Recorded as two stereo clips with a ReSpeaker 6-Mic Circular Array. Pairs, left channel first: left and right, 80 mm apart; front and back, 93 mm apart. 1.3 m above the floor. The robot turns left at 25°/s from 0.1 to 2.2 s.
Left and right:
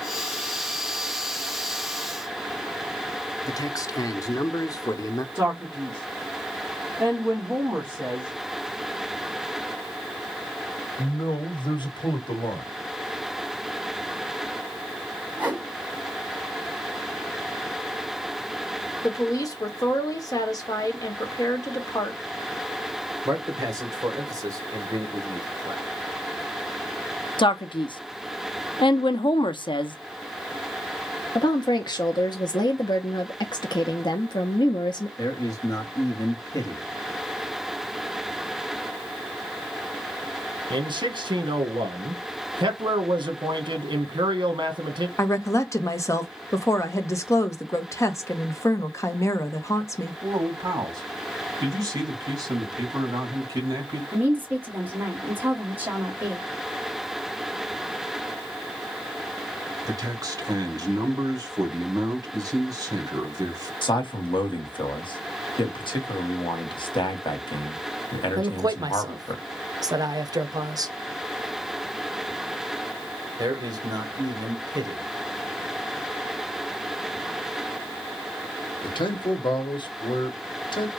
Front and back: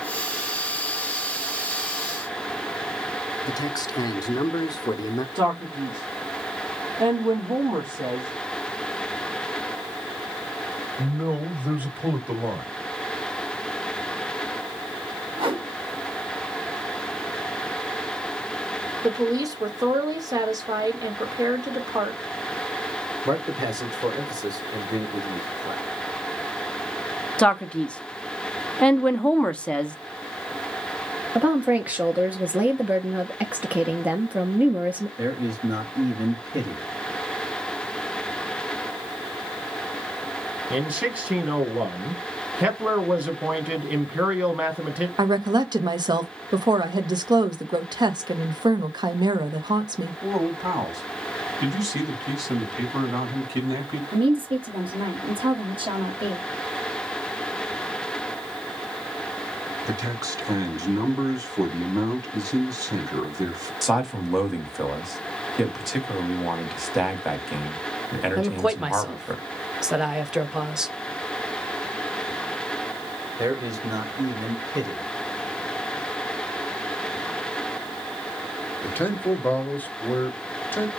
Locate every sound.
3.5 s a man speaking: 45° left, 0.6 m
5.3 s a man speaking: 150° right, 1.3 m
11.0 s a man speaking: 110° left, 1.4 m
15.4 s a whoosh: 160° right, 2.5 m
19.0 s a woman speaking: 130° left, 1.1 m
23.2 s a man speaking: 135° right, 1.3 m
27.4 s a man speaking: 80° left, 0.5 m
31.4 s a woman speaking: 105° left, 0.6 m
35.2 s a man speaking: 130° left, 0.9 m
40.7 s a man speaking: 105° right, 1.1 m
45.2 s a woman speaking: 140° left, 0.7 m
50.2 s a man speaking: 130° right, 2 m
54.1 s a woman speaking: 155° right, 1.4 m
59.9 s a man speaking: 130° right, 1.2 m
63.8 s a man speaking: 90° left, 1.1 m
68.4 s a man speaking: 100° right, 0.5 m
73.4 s a man speaking: 130° right, 1.1 m
78.8 s a man speaking: 70° left, 0.8 m